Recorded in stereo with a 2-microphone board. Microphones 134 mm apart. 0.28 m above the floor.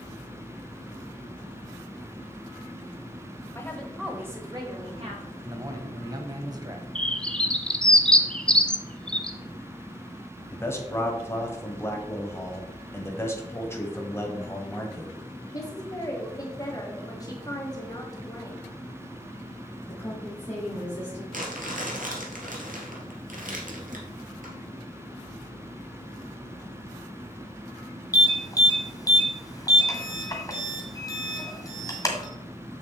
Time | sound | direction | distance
3.5 | a woman speaking | 20° left (ahead or behind) | 1.3 m
5.4 | a man speaking | 30° right (ahead or behind) | 1.2 m
7.0 | a bird | 5° left (ahead or behind) | 0.7 m
10.5 | a man speaking | 20° left (ahead or behind) | 1.4 m
15.5 | a woman speaking | 25° left (ahead or behind) | 1.4 m
19.9 | a woman speaking | 15° left (ahead or behind) | 1.9 m
21.3 | crumpling | 80° right | 1.8 m
28.1 | an alarm | 25° left (ahead or behind) | 1.6 m